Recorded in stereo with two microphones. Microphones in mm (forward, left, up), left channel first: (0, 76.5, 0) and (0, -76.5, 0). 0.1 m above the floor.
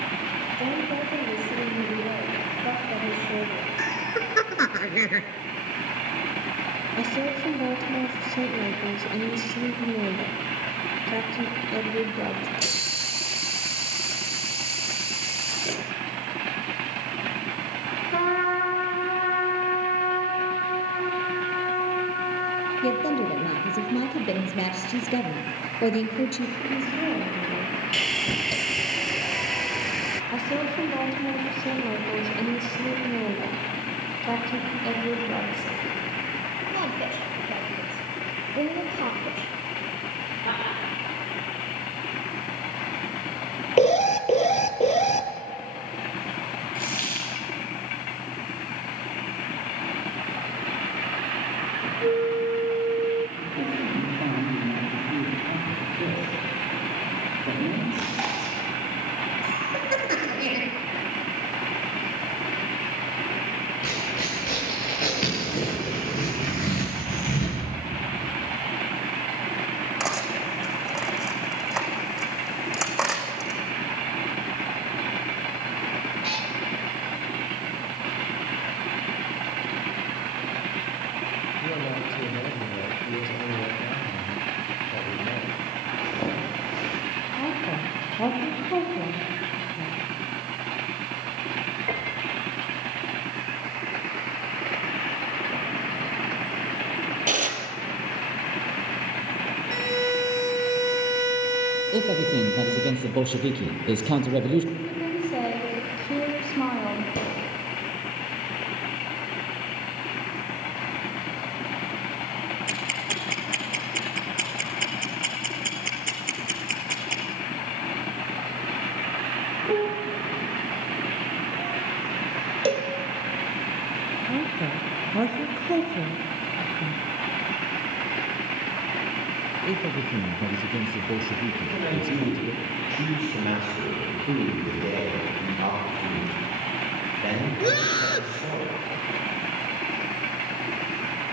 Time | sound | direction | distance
0.6 | a woman speaking | 60° right (ahead or behind) | 3.5 m
3.8 | laughter | 20° left (ahead or behind) | 1.1 m
7.0 | a woman speaking | 25° right (ahead or behind) | 2 m
12.6 | a hiss | 40° right (ahead or behind) | 1.0 m
18.1 | a trumpet | 70° left (ahead or behind) | 4.5 m
22.8 | a woman speaking | 40° left (ahead or behind) | 2 m
26.6 | a woman speaking | 20° right (ahead or behind) | 8 m
27.9 | sawing | centre (ahead or behind) | 0.7 m
30.3 | a woman speaking | 5° left (ahead or behind) | 3.5 m
36.7 | a woman speaking | 60° right (ahead or behind) | 3 m
40.5 | laughter | 65° left (ahead or behind) | 9 m
43.8 | an alarm | 50° left (ahead or behind) | 1.3 m
46.8 | a dropped coin | 70° left (ahead or behind) | 3 m
52.0 | a flute | 60° right (ahead or behind) | 0.8 m
53.4 | a man speaking | 60° right (ahead or behind) | 6.5 m
57.9 | chewing | 5° right (ahead or behind) | 7.5 m
59.4 | laughter | 70° right (ahead or behind) | 5 m
63.8 | tearing paper | 60° left (ahead or behind) | 9 m
70.0 | cutlery clinking | 5° right (ahead or behind) | 4 m
76.2 | a cat meowing | 40° right (ahead or behind) | 3 m
81.6 | a man speaking | 65° left (ahead or behind) | 4 m
86.0 | a zipper | 25° left (ahead or behind) | 7.5 m
87.4 | a woman speaking | 20° left (ahead or behind) | 4 m
91.9 | a piano | 20° right (ahead or behind) | 2.5 m
97.3 | dishes clattering | 60° right (ahead or behind) | 2 m
99.7 | a violin | 20° right (ahead or behind) | 1.5 m
101.9 | a man speaking | 35° right (ahead or behind) | 2.5 m
104.7 | a woman speaking | 5° left (ahead or behind) | 4.5 m
107.2 | a gunshot | 60° left (ahead or behind) | 3 m
112.7 | ticking | 65° right (ahead or behind) | 2 m
119.7 | a piano | 35° right (ahead or behind) | 1.9 m
122.7 | a cowbell | 40° right (ahead or behind) | 1.8 m
124.3 | a woman speaking | 20° right (ahead or behind) | 1.7 m
129.7 | a man speaking | 35° right (ahead or behind) | 1.7 m
131.5 | a man speaking | 70° right (ahead or behind) | 9 m
137.6 | a scream | 30° left (ahead or behind) | 1.7 m